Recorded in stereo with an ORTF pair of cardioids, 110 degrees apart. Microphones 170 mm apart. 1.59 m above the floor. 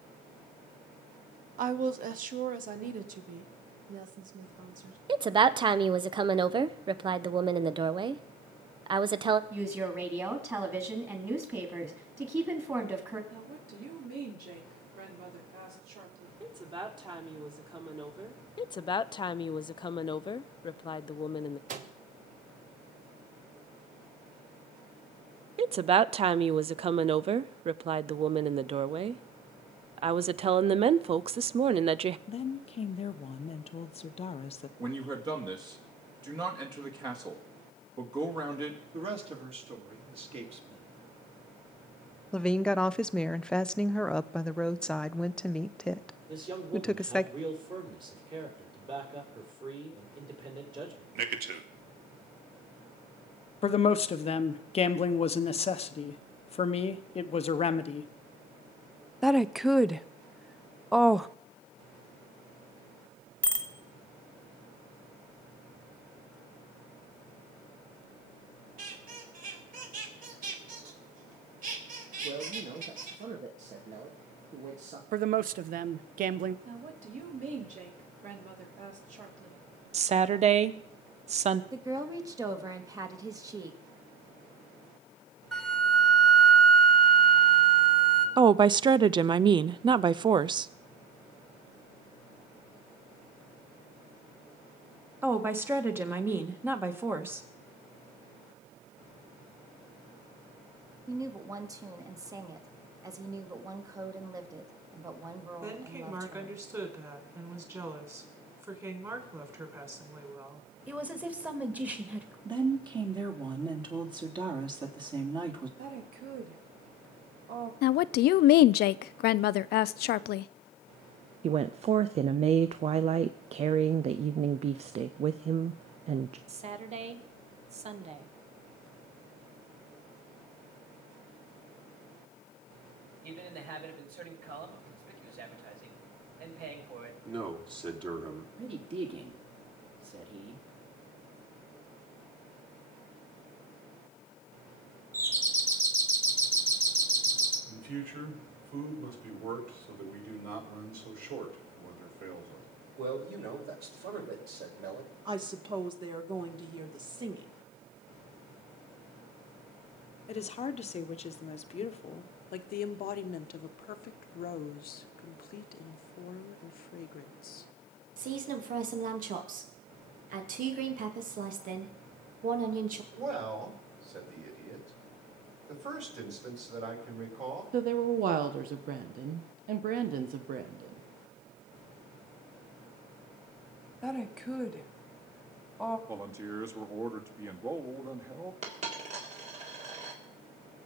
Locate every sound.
1.6 s a woman speaking: 55° right, 1.1 m; by 5.0 s 50° right, 3 m
5.1 s a woman speaking: 30° right, 1.0 m
9.5 s a woman speaking: 15° right, 4 m
13.3 s a woman speaking: 65° right, 3.5 m
16.4 s a woman speaking: 25° right, 3.5 m
18.6 s a woman speaking: 25° left, 0.7 m
21.7 s a microwave: 50° right, 1.4 m
25.6 s a woman speaking: 35° right, 0.6 m
32.3 s a woman speaking: 35° left, 0.9 m
34.8 s a man speaking: 25° right, 2.5 m
38.9 s a man speaking: 35° right, 3.5 m
42.3 s a woman speaking: 5° left, 0.6 m
46.3 s a man speaking: 30° right, 4.5 m
51.1 s a man speaking: 70° right, 2.5 m
53.6 s a man speaking: 35° left, 1.1 m
59.2 s a woman speaking: straight ahead, 0.6 m
63.4 s a bicycle bell: 10° left, 2 m
68.8 s a squeak: 55° right, 3.5 m
72.2 s a man speaking: 45° right, 2.5 m
75.1 s a man speaking: 60° right, 0.8 m
76.7 s a woman speaking: 45° right, 4.5 m
79.9 s a woman speaking: 40° right, 0.9 m
81.7 s a woman speaking: 20° right, 2 m
85.5 s a flute: straight ahead, 1.6 m
88.4 s a woman speaking: 30° right, 0.5 m
95.2 s a woman speaking: 15° right, 1.9 m
101.1 s a woman speaking: 20° right, 2 m
105.6 s a woman speaking: 20° right, 4.5 m
110.9 s a woman speaking: 10° right, 2.5 m
112.5 s a woman speaking: 25° right, 3 m
115.8 s a woman speaking: 60° right, 3.5 m
117.8 s a woman speaking: 70° left, 0.5 m
121.4 s a woman speaking: 40° right, 0.6 m
126.5 s a woman speaking: 40° right, 1.7 m
133.2 s a man speaking: 60° right, 6.5 m
137.2 s a man speaking: 30° right, 3.5 m
138.6 s a man speaking: 35° right, 3.5 m
145.1 s a doorbell: 15° right, 2 m
147.7 s a man speaking: 60° right, 6.5 m
153.0 s a man speaking: 65° right, 6.5 m
155.2 s a woman speaking: 25° right, 1.9 m
160.3 s a woman speaking: 40° left, 1.3 m
162.5 s a woman speaking: 60° left, 1.2 m
168.2 s a woman speaking: 50° right, 2.5 m
173.1 s a man speaking: 45° right, 6 m
177.7 s a woman speaking: 60° right, 1.3 m
184.0 s a woman speaking: straight ahead, 2.5 m
186.1 s a man speaking: 15° right, 2 m
188.6 s a dropped coin: 45° right, 3.5 m